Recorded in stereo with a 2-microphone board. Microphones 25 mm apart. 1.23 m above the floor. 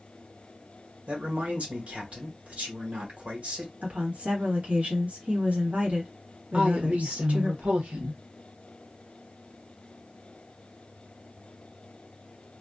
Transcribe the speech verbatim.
That reminds me, Captain, that you are not quite sick. Upon several occasions he was invited, with I others, at least am to a her Republican.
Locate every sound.
1.1 s a man speaking: 65° right (ahead or behind), 1.5 m
3.8 s a woman speaking: 65° right (ahead or behind), 1.7 m
6.5 s a woman speaking: 65° right (ahead or behind), 1.0 m